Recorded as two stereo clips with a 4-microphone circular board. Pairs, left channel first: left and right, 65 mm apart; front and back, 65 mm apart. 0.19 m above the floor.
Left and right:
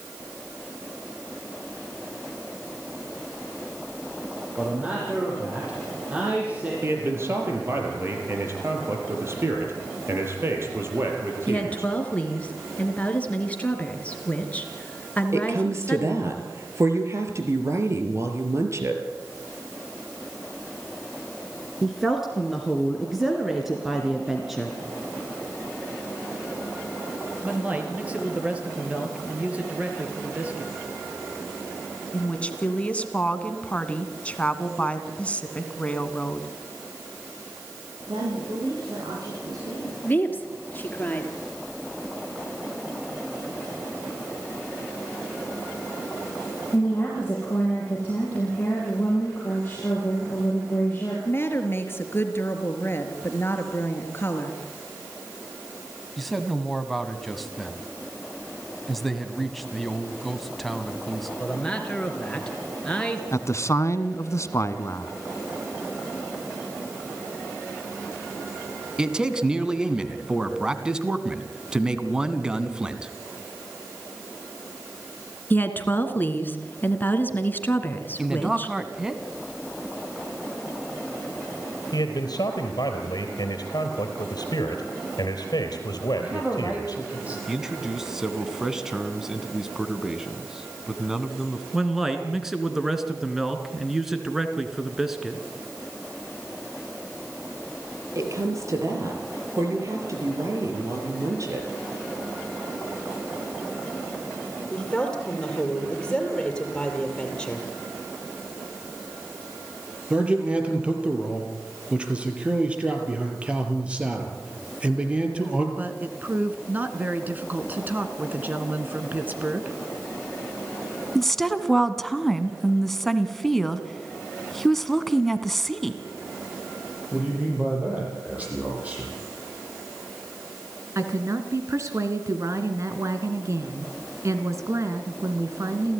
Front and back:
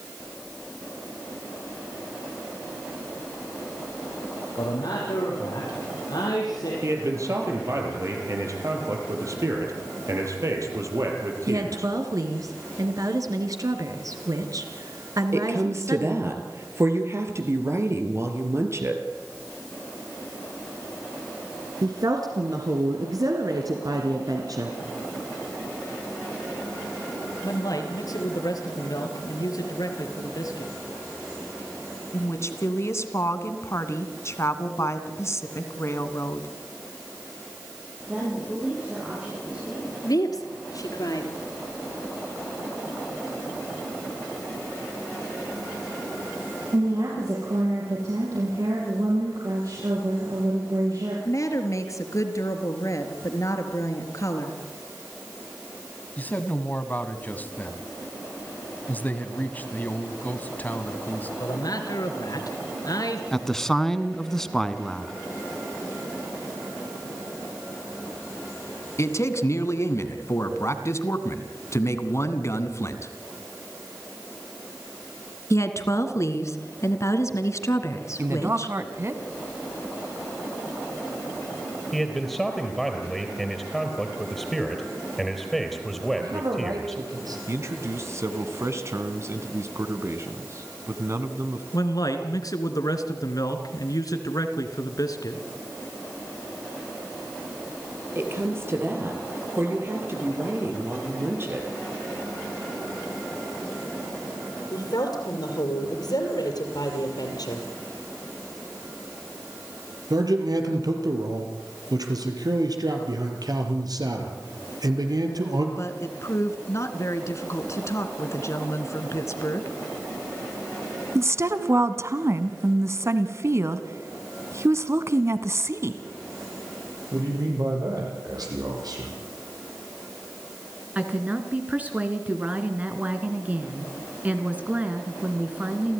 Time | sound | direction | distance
4.6 | a man speaking | 25° right | 7.5 m
6.8 | a man speaking | 140° right | 5 m
11.5 | a woman speaking | 155° left | 3 m
15.3 | a woman speaking | 135° right | 3 m
21.8 | a woman speaking | 175° right | 2.5 m
27.4 | a man speaking | 20° right | 4 m
32.1 | a woman speaking | 25° left | 2 m
38.1 | a woman speaking | 110° right | 8.5 m
40.0 | a woman speaking | 25° left | 4 m
46.7 | a woman speaking | 150° left | 6.5 m
51.2 | a woman speaking | 35° left | 3.5 m
56.2 | a man speaking | 5° left | 1.6 m
61.4 | a man speaking | 15° left | 4 m
63.3 | a man speaking | 80° left | 1.4 m
69.0 | a man speaking | 15° right | 1.9 m
75.5 | a woman speaking | 35° left | 2.5 m
78.2 | a man speaking | 170° right | 1.7 m
81.9 | a man speaking | 90° left | 3.5 m
86.2 | a man speaking | 160° right | 6.5 m
87.5 | a man speaking | 170° right | 2 m
91.7 | a man speaking | 5° right | 2.5 m
98.2 | a woman speaking | 130° right | 5 m
104.7 | a woman speaking | 10° left | 5.5 m
110.1 | a man speaking | 165° right | 4 m
115.8 | a woman speaking | 35° right | 2 m
121.2 | a woman speaking | 170° left | 1.3 m
127.1 | a man speaking | 160° right | 7.5 m
130.9 | a woman speaking | 120° right | 2.5 m